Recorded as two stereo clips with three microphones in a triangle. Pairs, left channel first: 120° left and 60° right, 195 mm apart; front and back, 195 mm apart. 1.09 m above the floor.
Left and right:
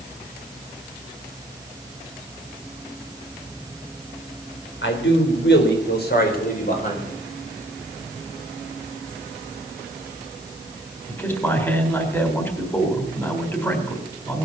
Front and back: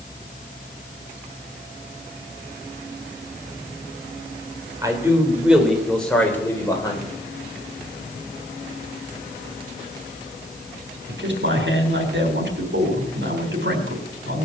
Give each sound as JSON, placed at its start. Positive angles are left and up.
{"t": 4.8, "sound": "a man speaking", "azimuth_deg": 105, "distance_m": 4.0}
{"t": 11.1, "sound": "a man speaking", "azimuth_deg": -160, "distance_m": 4.0}